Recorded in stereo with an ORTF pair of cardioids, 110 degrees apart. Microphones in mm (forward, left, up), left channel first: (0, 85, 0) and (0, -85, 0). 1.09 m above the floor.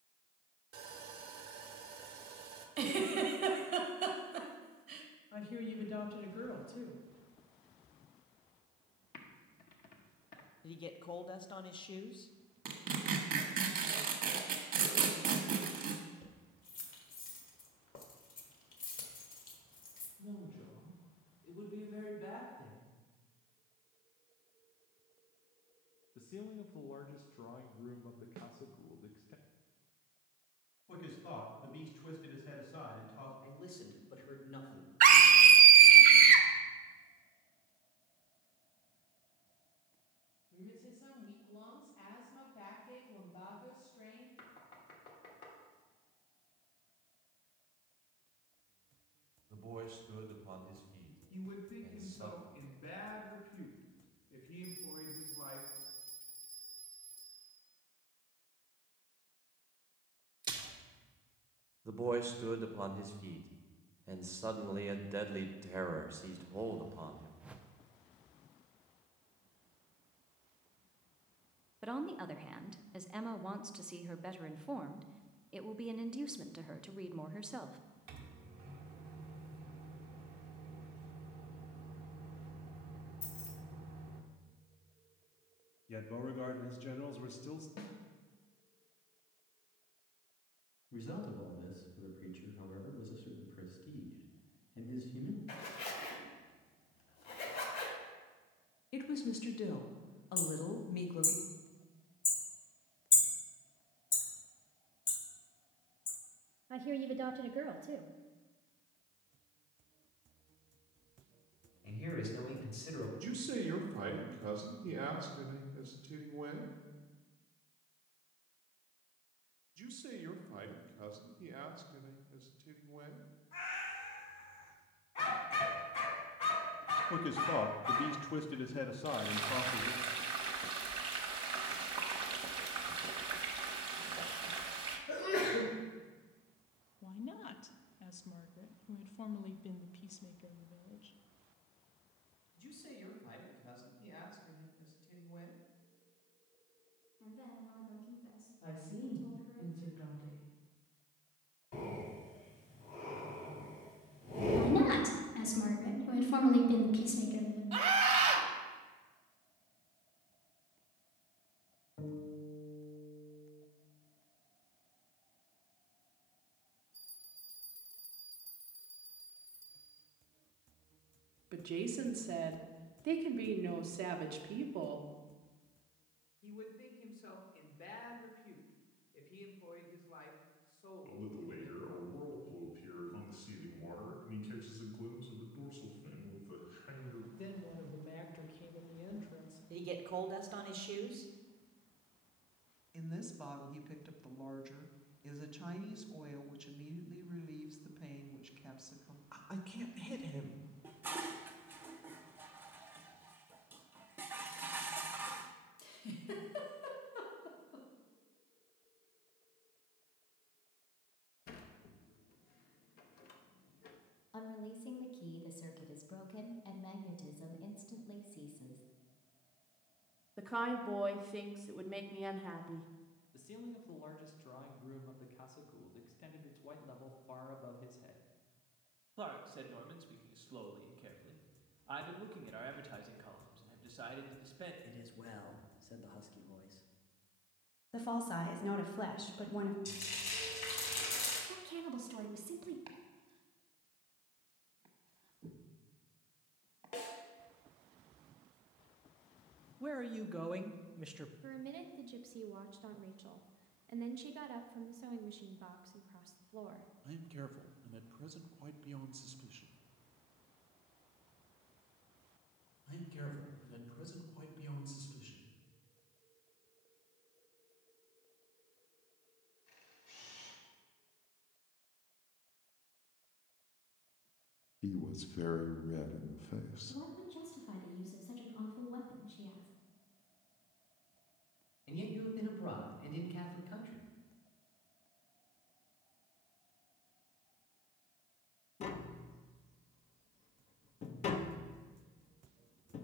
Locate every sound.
0.7 s sawing: 65° right, 1.2 m
2.8 s a giggle: 55° right, 1.4 m
5.3 s a woman speaking: 55° left, 1.5 m
9.1 s typing on a keyboard: 55° left, 0.9 m
10.6 s a man speaking: 30° left, 0.6 m
12.7 s tearing paper: 60° right, 1.4 m
16.2 s keys jangling: 55° left, 1.2 m
20.2 s a woman speaking: 60° left, 2 m
26.1 s a man speaking: 60° left, 0.6 m
28.4 s a snare drum: 60° right, 0.6 m
30.9 s a man speaking: 70° left, 2.5 m
33.4 s a man speaking: 65° left, 1.4 m
35.0 s a scream: 60° right, 0.9 m
40.5 s a woman speaking: 50° left, 1.4 m
44.4 s knocking: 70° left, 1.5 m
49.5 s a man speaking: 60° right, 1.3 m
51.3 s a man speaking: 55° left, 1.7 m
54.6 s a bell: 70° left, 3 m
60.4 s a splash: 25° right, 0.7 m
61.9 s a man speaking: 15° right, 0.8 m
67.4 s a whoosh: 5° right, 0.5 m
71.8 s a woman speaking: 5° right, 0.5 m
78.1 s a microwave: 60° right, 1.1 m
83.2 s keys jangling: 70° left, 2.5 m
85.9 s a man speaking: 45° left, 0.7 m
87.8 s a snare drum: 65° left, 1.0 m
90.9 s a man speaking: 55° left, 1.6 m
95.5 s a zipper: 65° left, 1.7 m
98.9 s a woman speaking: 70° left, 0.9 m
100.4 s hammering: 55° left, 1.5 m
106.7 s a woman speaking: 45° right, 0.6 m
111.8 s a man speaking: 70° left, 1.9 m
113.2 s a man speaking: 50° right, 0.9 m
119.8 s a man speaking: 55° right, 0.9 m
123.5 s a cat meowing: 65° left, 1.5 m
125.2 s a dog barking: 45° left, 1.4 m
127.1 s a man speaking: 40° left, 0.6 m
129.1 s frying: 35° right, 1.0 m
135.1 s a sneeze: 65° left, 3 m
137.0 s a woman speaking: 45° left, 0.5 m
142.5 s a man speaking: 60° left, 1.9 m
147.2 s a woman speaking: 70° left, 3 m
148.6 s a woman speaking: 65° left, 2.0 m
151.7 s breathing: 70° left, 2.5 m
154.5 s a woman speaking: 70° left, 1.5 m
157.7 s a scream: 45° right, 1.1 m
162.0 s a guitar: 70° left, 2 m
166.9 s a bell: 15° right, 0.9 m
171.5 s a woman speaking: 65° right, 0.9 m
176.4 s a man speaking: 60° left, 1.2 m
181.1 s a man speaking: 70° left, 2 m
187.4 s a woman speaking: 50° left, 1.2 m
189.7 s a man speaking: 60° right, 1.1 m
192.9 s a woman speaking: 5° right, 0.9 m
199.3 s a woman speaking: 5° left, 0.8 m
200.8 s dishes clattering: 10° right, 0.5 m
205.8 s a giggle: 70° left, 1.3 m
211.5 s a sliding door: 65° left, 0.7 m
214.3 s a woman speaking: 30° left, 1.1 m
220.4 s a woman speaking: straight ahead, 0.5 m
223.3 s a man speaking: 50° left, 0.8 m
229.2 s a man speaking: 30° right, 1.0 m
234.8 s a man speaking: 65° left, 0.9 m
237.9 s a woman speaking: 25° left, 1.1 m
239.8 s frying: 65° left, 2.5 m
241.5 s a woman speaking: 65° right, 0.9 m
242.9 s chopping: 30° right, 1.0 m
246.9 s a snare drum: 50° left, 1.6 m
249.8 s a man speaking: 5° right, 0.5 m
251.4 s a woman speaking: 70° right, 0.6 m
257.0 s a woman speaking: 40° right, 0.6 m
262.9 s a woman speaking: 60° left, 1.5 m
269.7 s a camera shutter: 65° left, 2 m
274.8 s a man speaking: 40° left, 0.6 m
276.9 s a woman speaking: 45° left, 1.4 m
281.9 s a man speaking: 65° left, 1.8 m
288.8 s tapping: 40° left, 0.6 m